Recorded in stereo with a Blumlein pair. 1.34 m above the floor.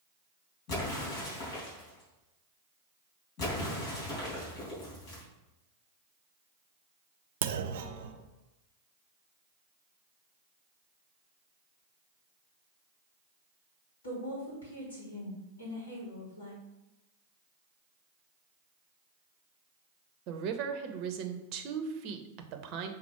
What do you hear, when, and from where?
0.7 s an explosion: 40° left, 3.5 m
7.4 s a clunk: 55° right, 0.6 m
14.0 s a woman speaking: 65° left, 3 m
20.3 s a woman speaking: 40° right, 1.0 m